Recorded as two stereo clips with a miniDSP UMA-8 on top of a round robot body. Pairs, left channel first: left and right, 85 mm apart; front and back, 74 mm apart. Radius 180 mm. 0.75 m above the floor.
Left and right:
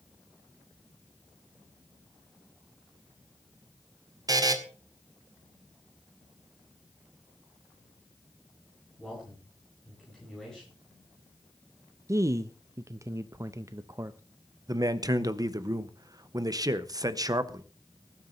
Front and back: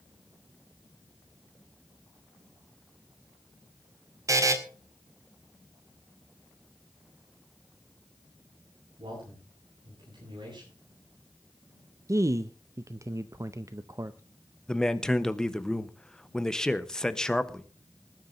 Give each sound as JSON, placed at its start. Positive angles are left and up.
{"t": 4.3, "sound": "a buzzer", "azimuth_deg": -135, "distance_m": 1.9}
{"t": 9.0, "sound": "a man speaking", "azimuth_deg": 175, "distance_m": 9.5}
{"t": 12.1, "sound": "a man speaking", "azimuth_deg": -140, "distance_m": 0.7}
{"t": 14.7, "sound": "a man speaking", "azimuth_deg": -80, "distance_m": 1.4}